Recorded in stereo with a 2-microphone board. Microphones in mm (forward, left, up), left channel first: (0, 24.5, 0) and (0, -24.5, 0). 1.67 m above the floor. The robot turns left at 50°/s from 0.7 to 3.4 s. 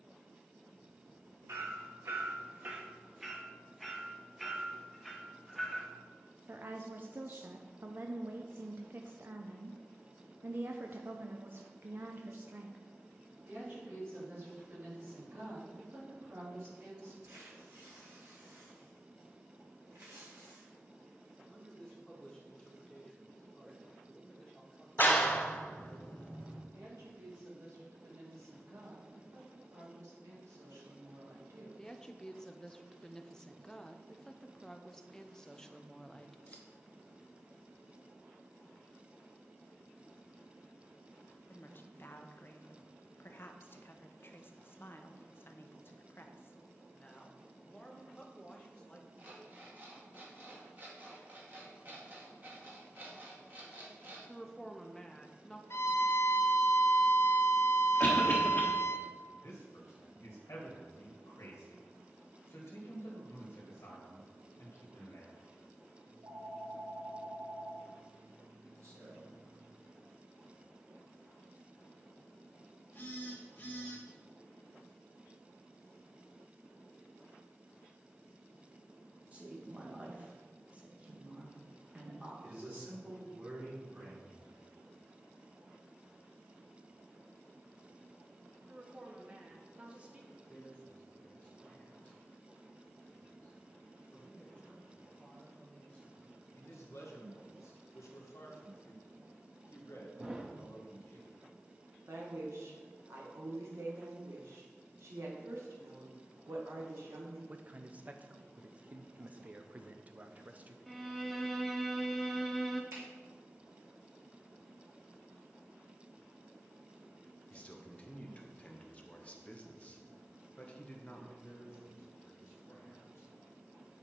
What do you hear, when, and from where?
1.5 s hammering: 70° right (ahead or behind), 1.1 m; by 5.9 s centre (ahead or behind), 1.1 m
6.5 s a woman speaking: 45° right (ahead or behind), 0.6 m
13.4 s a woman speaking: 55° right (ahead or behind), 4 m
17.2 s tearing paper: 55° right (ahead or behind), 2 m
21.5 s a man speaking: centre (ahead or behind), 1.5 m
25.0 s a clap: 40° left (ahead or behind), 0.9 m
26.7 s a woman speaking: 70° right (ahead or behind), 2.5 m
31.8 s a woman speaking: 10° left (ahead or behind), 0.6 m
36.5 s scissors: 30° left (ahead or behind), 1.0 m
41.5 s a woman speaking: 45° left (ahead or behind), 0.8 m
46.9 s a man speaking: 20° left (ahead or behind), 1.2 m
49.2 s an alarm clock: 40° right (ahead or behind), 1.7 m
54.3 s a woman speaking: 10° left (ahead or behind), 0.6 m
55.7 s a violin: 60° left (ahead or behind), 0.7 m
58.0 s a cough: 30° left (ahead or behind), 1.1 m
59.4 s a man speaking: 80° left, 1.9 m
66.0 s a phone ringing: 40° right (ahead or behind), 1.9 m
68.8 s a man speaking: 70° right (ahead or behind), 3 m
73.0 s a phone buzzing: 35° left (ahead or behind), 2.5 m
79.3 s a woman speaking: 30° right (ahead or behind), 1.9 m
82.4 s a man speaking: 40° right (ahead or behind), 3.5 m
88.7 s a woman speaking: 25° right (ahead or behind), 1.2 m
90.5 s a man speaking: 25° left (ahead or behind), 1.9 m
96.5 s a man speaking: 70° left (ahead or behind), 1.9 m
100.2 s a thud: 20° right (ahead or behind), 1.0 m
102.1 s a woman speaking: 70° right (ahead or behind), 1.9 m
107.5 s a man speaking: 30° right (ahead or behind), 0.7 m
110.9 s a violin: centre (ahead or behind), 0.7 m
112.9 s a finger snap: 70° right (ahead or behind), 2.5 m
117.5 s a man speaking: 25° left (ahead or behind), 1.1 m
121.4 s a man speaking: 50° left (ahead or behind), 2.5 m